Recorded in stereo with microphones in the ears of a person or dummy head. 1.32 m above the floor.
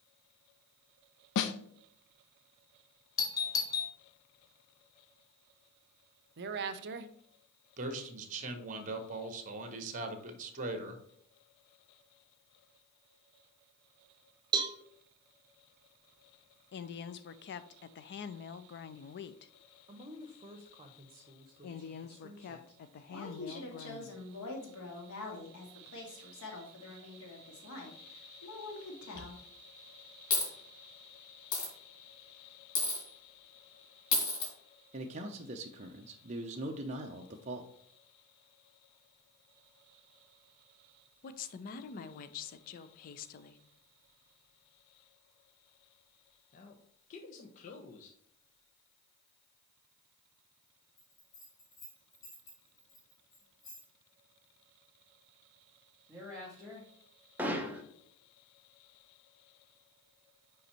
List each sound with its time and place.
1.4 s a snare drum: 65° left (ahead or behind), 0.7 m
3.2 s a doorbell: 20° left (ahead or behind), 0.8 m
6.4 s a woman speaking: 60° right (ahead or behind), 0.7 m
7.8 s a man speaking: 45° right (ahead or behind), 1.3 m
14.5 s a cowbell: 25° right (ahead or behind), 0.9 m
16.7 s a woman speaking: 50° left (ahead or behind), 0.5 m
19.9 s a woman speaking: 25° right (ahead or behind), 0.7 m
21.6 s a woman speaking: 55° left (ahead or behind), 0.7 m
23.1 s a woman speaking: 80° left, 2 m
29.1 s a dropped coin: 55° left (ahead or behind), 2.5 m
34.9 s a man speaking: 35° right (ahead or behind), 0.7 m
41.2 s a woman speaking: 50° left (ahead or behind), 0.7 m
46.5 s a man speaking: 40° left (ahead or behind), 1.0 m
51.0 s a bell: 55° left (ahead or behind), 2 m
56.1 s a woman speaking: centre (ahead or behind), 1.8 m
57.4 s hammering: 10° right (ahead or behind), 1.0 m